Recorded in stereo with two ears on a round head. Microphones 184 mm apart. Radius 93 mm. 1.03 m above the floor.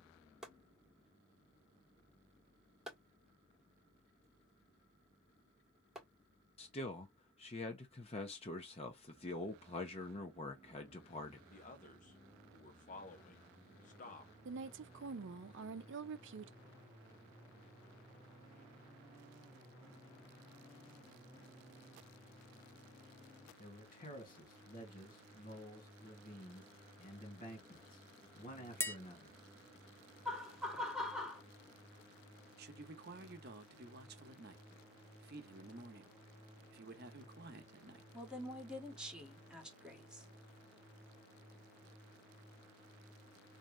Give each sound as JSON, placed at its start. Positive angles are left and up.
{"t": 0.4, "sound": "chopping", "side_deg": -5, "distance_m": 1.9}
{"t": 6.6, "sound": "a man speaking", "side_deg": 30, "distance_m": 0.6}
{"t": 11.5, "sound": "a man speaking", "side_deg": 40, "distance_m": 1.2}
{"t": 14.4, "sound": "a woman speaking", "side_deg": -65, "distance_m": 0.6}
{"t": 23.6, "sound": "a man speaking", "side_deg": 45, "distance_m": 2.0}
{"t": 28.8, "sound": "tapping", "side_deg": 10, "distance_m": 0.7}
{"t": 30.2, "sound": "laughter", "side_deg": 0, "distance_m": 1.8}
{"t": 32.6, "sound": "a man speaking", "side_deg": -50, "distance_m": 0.8}
{"t": 38.1, "sound": "a woman speaking", "side_deg": -5, "distance_m": 1.8}